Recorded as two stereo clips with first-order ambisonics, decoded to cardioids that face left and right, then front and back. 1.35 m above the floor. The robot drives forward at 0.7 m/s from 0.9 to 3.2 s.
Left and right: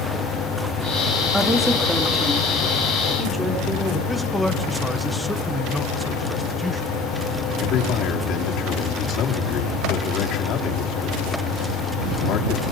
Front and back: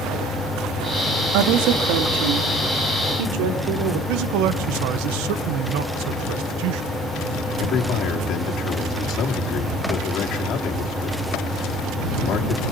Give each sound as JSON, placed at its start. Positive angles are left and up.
{"t": 1.3, "sound": "a woman speaking", "azimuth_deg": 175, "distance_m": 1.8}
{"t": 4.1, "sound": "a man speaking", "azimuth_deg": 170, "distance_m": 1.2}
{"t": 7.6, "sound": "a man speaking", "azimuth_deg": 50, "distance_m": 3.5}